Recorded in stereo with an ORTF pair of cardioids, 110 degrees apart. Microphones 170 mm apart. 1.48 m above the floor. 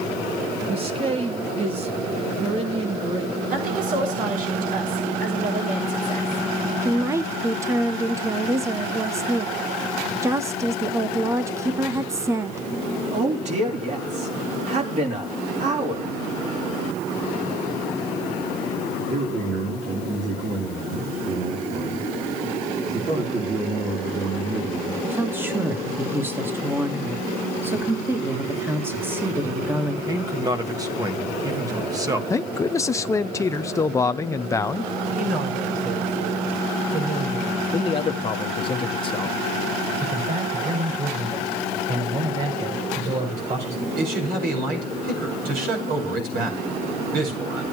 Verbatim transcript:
Escape is meridian green. Nothing is so astonishing to us as another man's success. He might be turned into a lizard or a snake, just as the old lodge keeper had said. Oh dear, yes. Had been a hour. I felt sure that Eustace to warn him so completely that the Count succeeded in garling him. He could not have explained it even to himself. Thank goodness exclaimed Teeter, still bobbing and bowing. You know, then the other problem presented itself. He came back very important, and a moment after, absorbed his cautiousness. It should have a light picker to shut over its back. This will run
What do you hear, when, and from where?
0.7 s a man speaking: 35° right, 2 m
3.5 s a woman speaking: 55° right, 6 m
6.8 s a woman speaking: 15° right, 0.7 m
13.1 s a man speaking: 40° right, 3.5 m
19.1 s a man speaking: 50° right, 3.5 m
25.0 s a woman speaking: 15° right, 2 m
30.1 s a man speaking: 20° right, 1.7 m
32.3 s a man speaking: 20° left, 0.5 m
35.1 s a woman speaking: 70° right, 7 m
37.7 s a man speaking: 30° left, 1.4 m
40.0 s a man speaking: 40° right, 6 m
44.0 s a man speaking: 60° right, 5.5 m